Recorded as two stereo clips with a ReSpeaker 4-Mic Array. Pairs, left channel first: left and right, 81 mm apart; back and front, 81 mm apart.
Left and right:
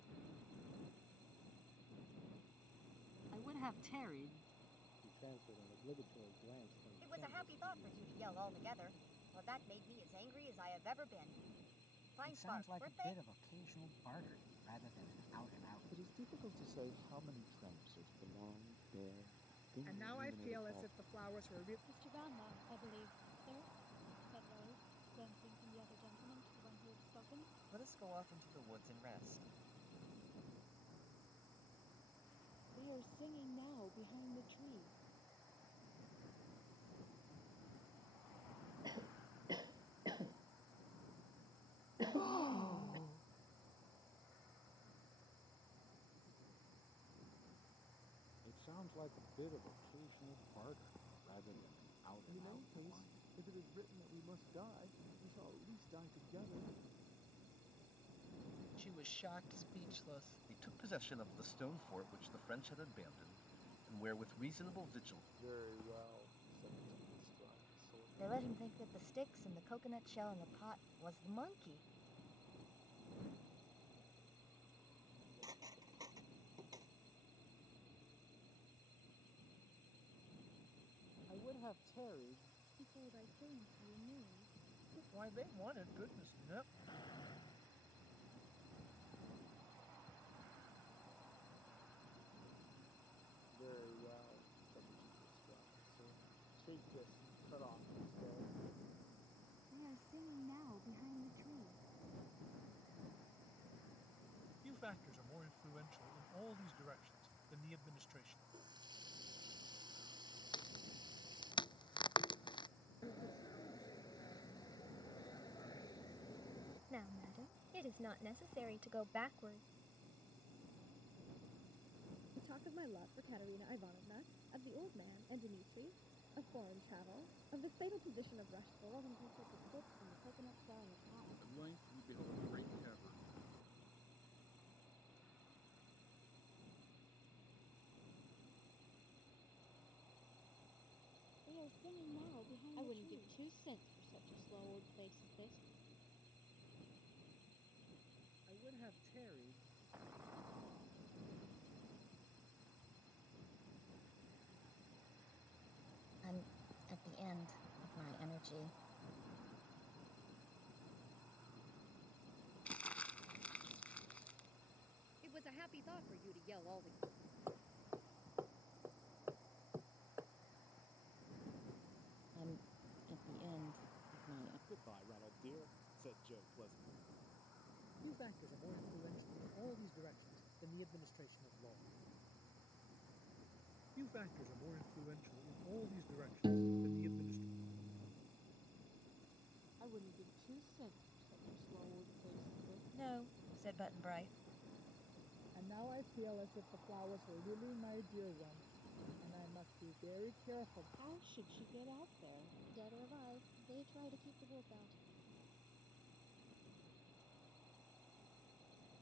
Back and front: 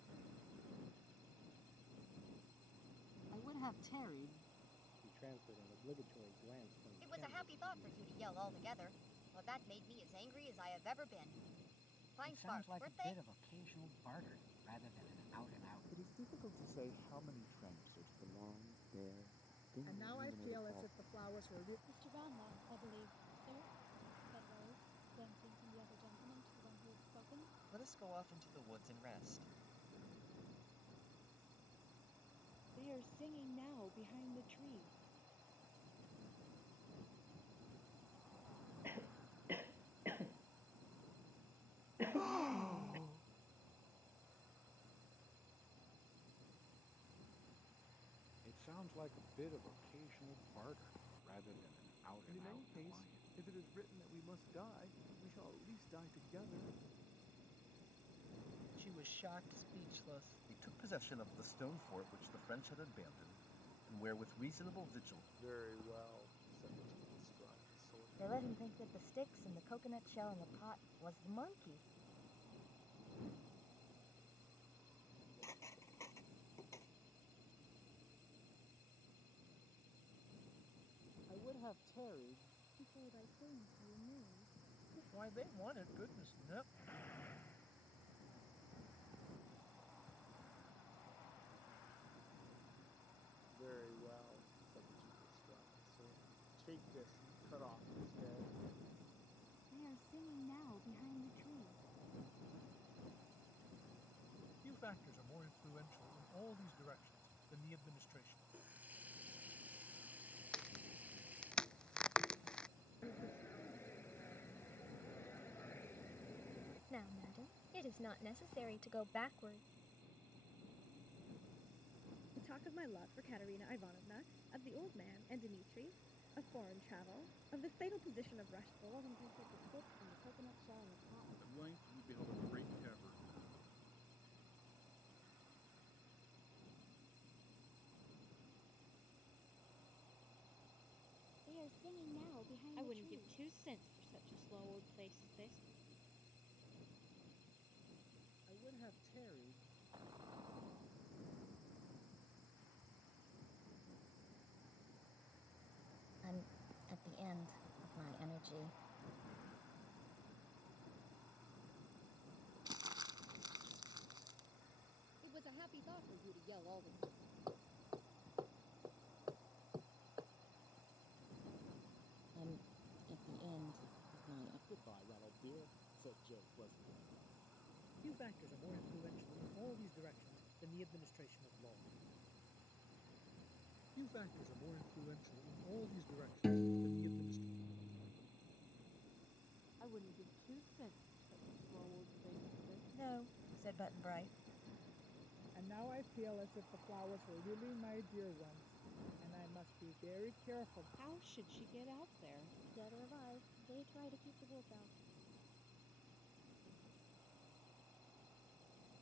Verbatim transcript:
I would have tarried. He transferred an obligatory glance from... It was a happy thought for you to yell all together. Well, that made me as angry as I have ever been. Fine sparks, weren't they? It sounds like a bit of occasional barter, rather than an out-and-out. It is difficult to say how many tramps it belonged there. And now I feel as if the flowers were... Mister Vanmar, I believe. Philip, said Rose, glancing from the other gentleman to when he had spoken. Let us go off into the woods and rest. They are singing now behind the tree. It sounds like a bit of occasional barter, rather than an out-and-out. In any case, if it is written that we must die, we shall at least die together. She was shocked, speechless. They took possession of the stone fort which the French had abandoned, and where with reasonable vigilance... Very well, said the soldier. They let him think that the sticks and the coconut shell in the pot was the monkey. I would have tarried. Behold, I think you knew. Why, they wanted goodness. Nope. Very well, said the evil sword. Take this and cut off his head. They are singing now behind the tree. Few factors are more influential in all these directions than the administration. Now, madam, it is not necessary to go backward. To talk of my love for Katerina Ivanovna, of the old man and Dmitri, of foreign travel, of the fatal position of Russia. They let him think that the sticks and the coconut shell and the pot. At length we beheld a great cavern. They are singing now behind I the wouldn't tree. Give two cents for such a swell old face as this. I would have tarried. I'm at the end of my energy. It was a happy thought for you to yell all the... I'm at the end of my... Goodbye, Ronald dear, said Joe pleasantly. Few factors are more influential in all these directions than the administration of law. Few factors are more influential in all these directions than the administration. I wouldn't give two cents for such a slow old face as this. No, said Button-Bright. And now I feel as if the flowers were really my dear ones, and I must be very careful. How should she get out there? Dead or alive, they try to keep the wolf out.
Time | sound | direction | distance
3.3 | a man speaking | 160° right | ?
5.0 | a man speaking | 100° left | ?
7.0 | a woman speaking | 95° right | ?
12.2 | a man speaking | 120° left | ?
15.9 | a man speaking | 120° right | ?
18.2 | a man speaking | 60° right | ?
19.9 | a woman speaking | 170° left | ?
21.9 | a woman speaking | 15° right | ?
27.7 | a man speaking | 75° right | ?
32.8 | a woman speaking | 105° left | ?
38.8 | a cough | 60° right | ?
42.0 | a gasp | 85° left | ?
48.4 | a man speaking | 100° left | ?
52.3 | a man speaking | 100° right | ?
58.8 | a woman speaking | 25° left | ?
60.5 | a man speaking | 155° left | ?
65.3 | a man speaking | 95° right | ?
68.2 | a woman speaking | 170° left | ?
75.0 | dishes clattering | 130° right | ?
81.3 | a man speaking | 135° left | ?
82.8 | a woman speaking | 150° right | ?
85.1 | a man speaking | 125° right | ?
86.7 | a door slam | 115° left | ?
93.5 | a man speaking | 90° left | ?
99.7 | a woman speaking | 130° right | ?
104.6 | a man speaking | 165° right | ?
108.5 | a running tap | 70° right | ?
110.5 | a crack | 100° left | ?
113.0 | a sliding door | 120° left | ?
116.9 | a woman speaking | 125° right | ?
122.4 | a woman speaking | 105° right | ?
128.8 | a woman speaking | 35° right | ?
131.4 | a man speaking | 125° left | ?
141.5 | a woman speaking | 100° left | ?
142.8 | a woman speaking | 80° left | ?
148.5 | a man speaking | 145° right | ?
149.9 | an explosion | 30° right | ?
156.2 | a woman speaking | 30° left | ?
162.7 | crumpling | 20° left | ?
165.2 | a woman speaking | 15° right | ?
167.0 | hammering | 35° right | ?
172.3 | a woman speaking | 25° right | ?
174.7 | a man speaking | 165° left | ?
178.0 | a man speaking | 125° left | ?
184.0 | a man speaking | 150° right | ?
186.4 | a piano | 95° right | ?
189.8 | a woman speaking | 115° right | ?
192.9 | a woman speaking | 175° right | ?
195.5 | a woman speaking | 65° right | ?
201.0 | a woman speaking | 85° right | ?
202.7 | a woman speaking | 115° right | ?